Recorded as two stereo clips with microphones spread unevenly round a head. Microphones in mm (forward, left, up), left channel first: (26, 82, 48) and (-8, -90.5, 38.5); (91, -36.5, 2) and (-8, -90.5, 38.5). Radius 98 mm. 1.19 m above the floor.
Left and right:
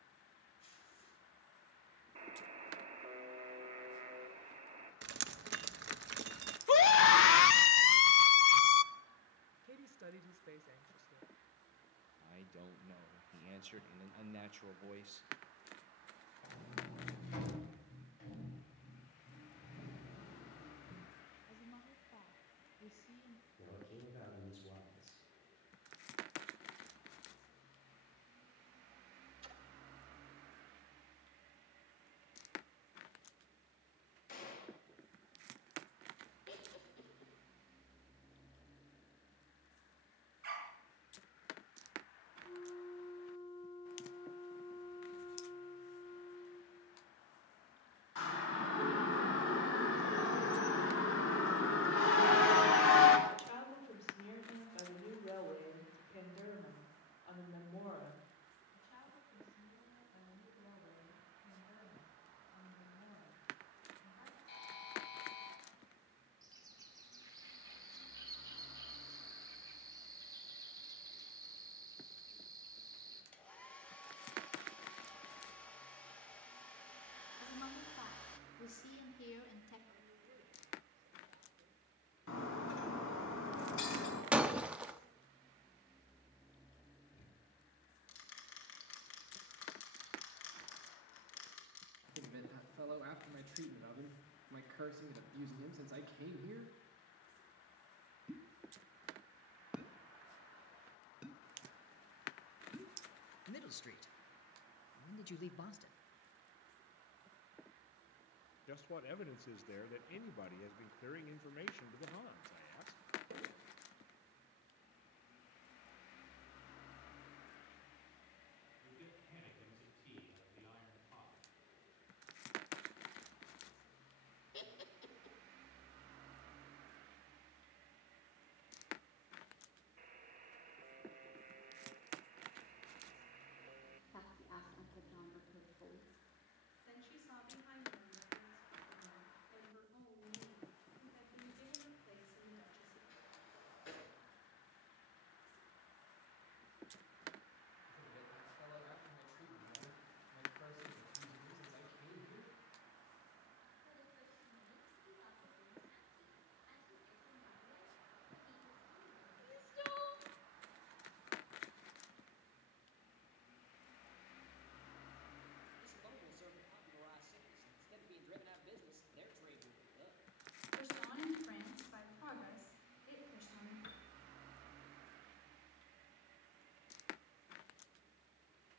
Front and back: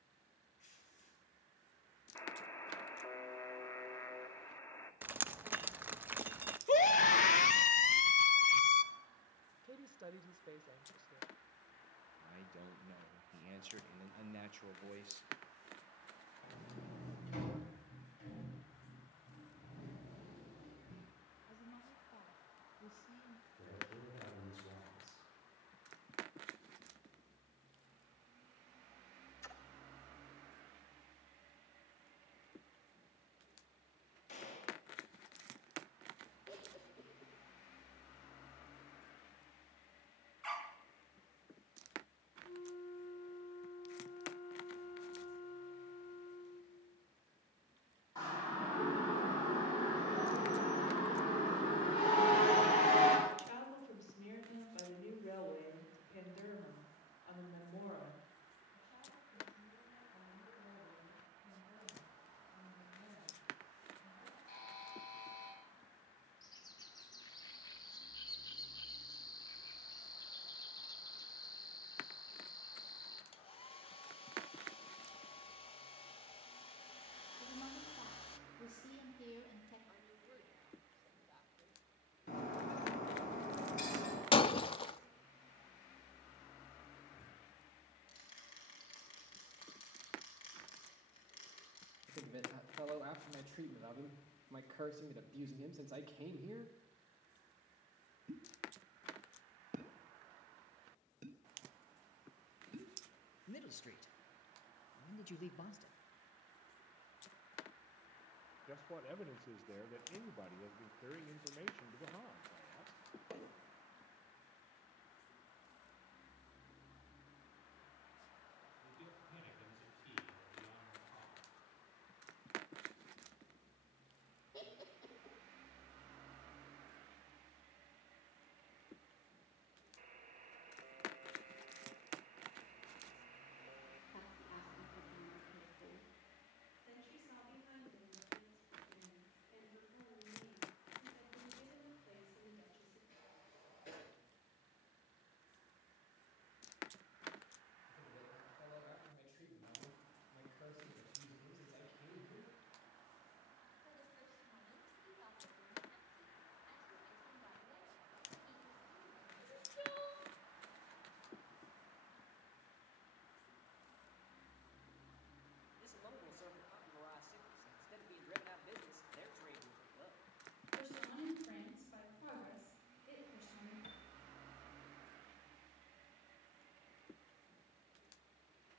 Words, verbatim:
Katie studied his face anxiously. I don't know, he answered in an unnatural voice. As a matter of fact, we see in... What I hear about you is wise. Panderma on the Marmora. Traveled from Smyrna by a new railway to Panderma on the Marmora. And what? As a matter of fact, we see and hear and tech. Are you worried now? Said the doctor. I think met that fellow after my treatment of him. My cursing and abusing him since I came here. Middle Street. When did you leave Boston? Just what evidence is there that anybody has been clearing information to the Hogs, I asked. They dipped pannikins of tea at the iron pot. Patsy asked Uncle John reproachfully. Then she saw behind them the famous footwoman, Edward Mulroney, who had been given a place in the Duchess's... I think I met that fellow after my treatment of him. My cursing and abusing him since I came here. For the first moment, he thought the room was empty, and he fixed them right away. But it was in there. Crystal! This alone will serve to popularize Citrus, and instead of being driven out of business, their trade will pick up. Pushed on in France by progress, it pushed on in...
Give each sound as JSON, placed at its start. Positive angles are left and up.
{"t": 0.6, "sound": "tearing paper", "azimuth_deg": 20, "distance_m": 5.0}
{"t": 2.1, "sound": "a buzzer", "azimuth_deg": -40, "distance_m": 1.6}
{"t": 5.0, "sound": "dripping", "azimuth_deg": -105, "distance_m": 0.5}
{"t": 6.7, "sound": "a scream", "azimuth_deg": 65, "distance_m": 0.6}
{"t": 9.6, "sound": "a woman speaking", "azimuth_deg": -95, "distance_m": 0.9}
{"t": 12.2, "sound": "a man speaking", "azimuth_deg": -145, "distance_m": 0.7}
{"t": 16.4, "sound": "a sliding door", "azimuth_deg": 35, "distance_m": 7.0}
{"t": 21.5, "sound": "a woman speaking", "azimuth_deg": 25, "distance_m": 1.0}
{"t": 23.6, "sound": "a man speaking", "azimuth_deg": 25, "distance_m": 4.0}
{"t": 29.4, "sound": "a splash", "azimuth_deg": -40, "distance_m": 1.4}
{"t": 34.3, "sound": "a gunshot", "azimuth_deg": 35, "distance_m": 2.5}
{"t": 36.5, "sound": "laughter", "azimuth_deg": 100, "distance_m": 2.0}
{"t": 40.4, "sound": "a dog barking", "azimuth_deg": -65, "distance_m": 4.0}
{"t": 42.4, "sound": "a flute", "azimuth_deg": 15, "distance_m": 0.6}
{"t": 48.1, "sound": "a siren", "azimuth_deg": 105, "distance_m": 6.0}
{"t": 53.3, "sound": "a woman speaking", "azimuth_deg": 25, "distance_m": 5.0}
{"t": 58.7, "sound": "a woman speaking", "azimuth_deg": 75, "distance_m": 8.5}
{"t": 64.5, "sound": "a buzzer", "azimuth_deg": 50, "distance_m": 5.5}
{"t": 66.4, "sound": "a bird", "azimuth_deg": -30, "distance_m": 1.9}
{"t": 73.3, "sound": "a hair dryer", "azimuth_deg": -5, "distance_m": 1.2}
{"t": 77.4, "sound": "a woman speaking", "azimuth_deg": 80, "distance_m": 3.0}
{"t": 79.9, "sound": "a woman speaking", "azimuth_deg": -55, "distance_m": 3.5}
{"t": 82.3, "sound": "breaking glass", "azimuth_deg": 70, "distance_m": 4.5}
{"t": 84.3, "sound": "breaking glass", "azimuth_deg": -15, "distance_m": 0.8}
{"t": 87.1, "sound": "ticking", "azimuth_deg": 90, "distance_m": 3.0}
{"t": 92.1, "sound": "a man speaking", "azimuth_deg": -100, "distance_m": 1.7}
{"t": 98.3, "sound": "a pop", "azimuth_deg": 175, "distance_m": 0.9}
{"t": 103.5, "sound": "a man speaking", "azimuth_deg": 50, "distance_m": 0.9}
{"t": 108.7, "sound": "a man speaking", "azimuth_deg": 115, "distance_m": 0.6}
{"t": 113.3, "sound": "hammering", "azimuth_deg": -65, "distance_m": 4.0}
{"t": 118.8, "sound": "a man speaking", "azimuth_deg": 0, "distance_m": 9.5}
{"t": 124.5, "sound": "laughter", "azimuth_deg": 100, "distance_m": 2.5}
{"t": 130.0, "sound": "a buzzer", "azimuth_deg": -135, "distance_m": 1.0}
{"t": 134.1, "sound": "a woman speaking", "azimuth_deg": 10, "distance_m": 2.5}
{"t": 136.8, "sound": "a woman speaking", "azimuth_deg": 65, "distance_m": 5.5}
{"t": 143.1, "sound": "a sliding door", "azimuth_deg": 65, "distance_m": 7.5}
{"t": 147.9, "sound": "a man speaking", "azimuth_deg": 50, "distance_m": 6.5}
{"t": 153.8, "sound": "a woman speaking", "azimuth_deg": -65, "distance_m": 9.5}
{"t": 159.4, "sound": "crying", "azimuth_deg": 75, "distance_m": 3.0}
{"t": 165.8, "sound": "a man speaking", "azimuth_deg": -40, "distance_m": 3.0}
{"t": 170.8, "sound": "a woman speaking", "azimuth_deg": 75, "distance_m": 6.5}
{"t": 173.8, "sound": "a piano", "azimuth_deg": 90, "distance_m": 1.4}